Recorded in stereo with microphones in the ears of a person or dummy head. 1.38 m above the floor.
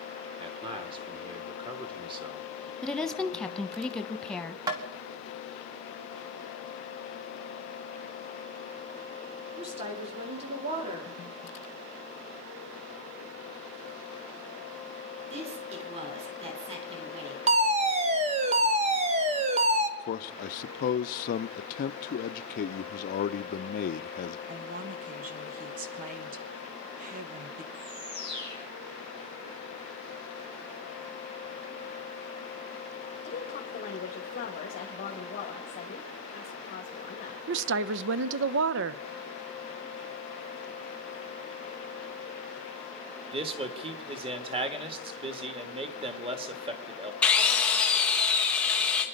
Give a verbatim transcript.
At last, when he had recovered himself, but it has been kept in pretty good repair. Whose divers went into the water? This it was that sent him away. Of course, I suppose some attempt to educate you has already been made, has... On one occasion he exclaimed, "Heaven be..." Do you talk the language of flowers at bottom water, Sadie? Asked Osborne. Your stivers went into the water. This would keep his antagonists busy and make them less effective elsewhere.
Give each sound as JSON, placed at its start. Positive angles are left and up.
{"t": 0.4, "sound": "a man speaking", "side_deg": -20, "distance_m": 1.6}
{"t": 2.8, "sound": "a woman speaking", "side_deg": 10, "distance_m": 1.2}
{"t": 4.7, "sound": "tapping", "side_deg": -30, "distance_m": 1.7}
{"t": 9.6, "sound": "a woman speaking", "side_deg": -40, "distance_m": 3.0}
{"t": 15.3, "sound": "a woman speaking", "side_deg": -25, "distance_m": 4.0}
{"t": 17.5, "sound": "a fire alarm", "side_deg": -35, "distance_m": 1.2}
{"t": 20.0, "sound": "a man speaking", "side_deg": 55, "distance_m": 0.5}
{"t": 24.5, "sound": "a woman speaking", "side_deg": -55, "distance_m": 1.5}
{"t": 27.7, "sound": "a bird", "side_deg": -35, "distance_m": 3.0}
{"t": 33.2, "sound": "a woman speaking", "side_deg": 40, "distance_m": 2.5}
{"t": 37.5, "sound": "a woman speaking", "side_deg": -60, "distance_m": 0.7}
{"t": 43.3, "sound": "a man speaking", "side_deg": -25, "distance_m": 1.9}
{"t": 47.2, "sound": "a drill", "side_deg": 0, "distance_m": 1.6}